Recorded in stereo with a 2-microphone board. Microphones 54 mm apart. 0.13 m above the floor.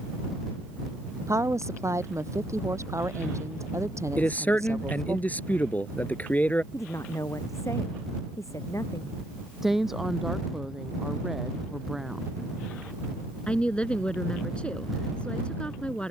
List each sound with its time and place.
1.3 s a woman speaking: 70° right (ahead or behind)
4.2 s a man speaking: 30° left (ahead or behind)
6.7 s a woman speaking: 70° left (ahead or behind)
9.6 s a woman speaking: 5° right (ahead or behind)
13.5 s a woman speaking: 20° left (ahead or behind)